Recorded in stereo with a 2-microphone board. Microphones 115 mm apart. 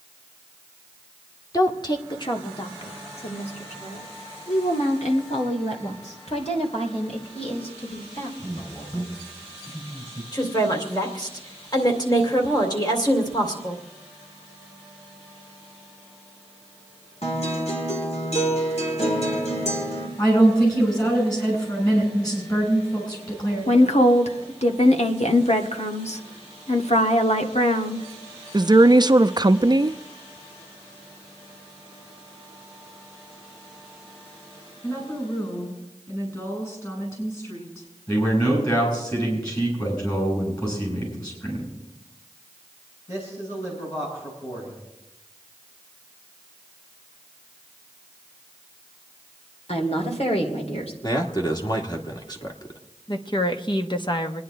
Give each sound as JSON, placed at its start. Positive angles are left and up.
{"t": 1.5, "sound": "a woman speaking", "side_deg": 30, "distance_m": 1.6}
{"t": 8.4, "sound": "a man speaking", "side_deg": 55, "distance_m": 6.0}
{"t": 10.3, "sound": "a woman speaking", "side_deg": 35, "distance_m": 2.5}
{"t": 17.2, "sound": "a guitar", "side_deg": 65, "distance_m": 2.0}
{"t": 20.2, "sound": "a woman speaking", "side_deg": 35, "distance_m": 7.0}
{"t": 23.7, "sound": "a woman speaking", "side_deg": 70, "distance_m": 1.4}
{"t": 28.5, "sound": "a woman speaking", "side_deg": -40, "distance_m": 0.5}
{"t": 34.8, "sound": "a woman speaking", "side_deg": 30, "distance_m": 8.0}
{"t": 38.1, "sound": "a man speaking", "side_deg": 35, "distance_m": 8.0}
{"t": 43.1, "sound": "a man speaking", "side_deg": 70, "distance_m": 6.0}
{"t": 49.7, "sound": "a woman speaking", "side_deg": 65, "distance_m": 2.5}
{"t": 51.0, "sound": "a man speaking", "side_deg": 35, "distance_m": 1.8}
{"t": 53.1, "sound": "a woman speaking", "side_deg": 40, "distance_m": 1.0}